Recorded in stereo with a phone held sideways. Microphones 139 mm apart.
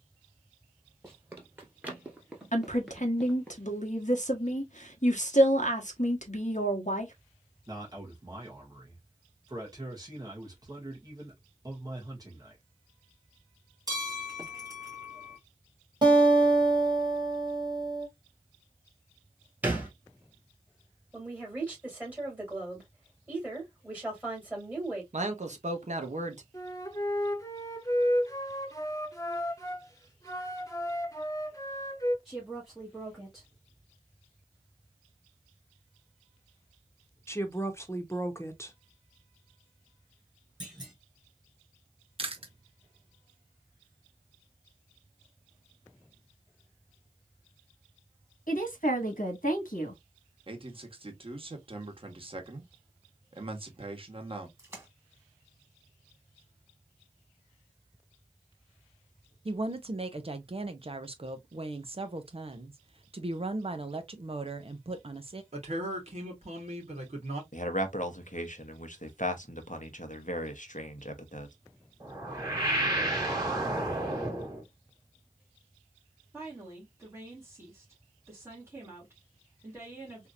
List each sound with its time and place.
1.0 s running footsteps: 20° right (ahead or behind), 1.7 m; by 3.5 s 10° left (ahead or behind), 1.1 m
2.5 s a woman speaking: 65° left (ahead or behind), 1.0 m
7.7 s a man speaking: 25° right (ahead or behind), 1.7 m
13.9 s a bell: 25° right (ahead or behind), 2 m
16.0 s a guitar: 30° right (ahead or behind), 1.9 m
19.6 s a thud: 10° right (ahead or behind), 1.5 m
21.1 s a woman speaking: 10° right (ahead or behind), 2.5 m
25.1 s a man speaking: 55° right (ahead or behind), 1.0 m
26.5 s a flute: 20° left (ahead or behind), 0.9 m
32.2 s a woman speaking: centre (ahead or behind), 1.3 m
37.3 s a woman speaking: 20° left (ahead or behind), 0.8 m
40.6 s a clunk: 5° right (ahead or behind), 2.5 m
42.2 s chewing: 45° right (ahead or behind), 0.6 m
48.5 s a woman speaking: 85° left, 1.5 m
50.5 s a man speaking: 40° right (ahead or behind), 1.0 m
54.6 s a splash: 20° right (ahead or behind), 1.4 m
59.5 s a woman speaking: 45° right (ahead or behind), 0.8 m
65.5 s a man speaking: 50° right (ahead or behind), 1.7 m
67.5 s a man speaking: 65° left (ahead or behind), 0.8 m
72.0 s a whoosh: 25° right (ahead or behind), 1.4 m
76.3 s a woman speaking: 15° right (ahead or behind), 2 m